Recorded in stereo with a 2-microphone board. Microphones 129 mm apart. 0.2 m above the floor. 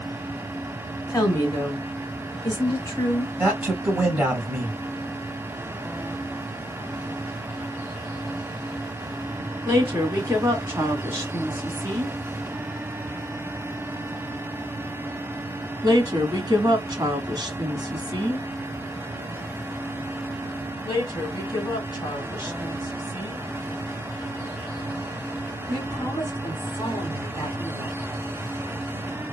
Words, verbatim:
Tell me, though, isn't it true? That took the wind out of me. Later, we give up childish things, you see. Later, we give up childish things, you see. Later, we give up childish things, you see. We promised in song that we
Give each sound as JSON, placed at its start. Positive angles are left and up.
{"t": 1.1, "sound": "a woman speaking", "side_deg": 25, "distance_m": 1.1}
{"t": 3.4, "sound": "a man speaking", "side_deg": -5, "distance_m": 1.0}
{"t": 9.7, "sound": "a woman speaking", "side_deg": -20, "distance_m": 1.6}
{"t": 15.8, "sound": "a woman speaking", "side_deg": -30, "distance_m": 1.1}
{"t": 20.9, "sound": "a woman speaking", "side_deg": 35, "distance_m": 1.8}
{"t": 25.7, "sound": "a woman speaking", "side_deg": 35, "distance_m": 1.4}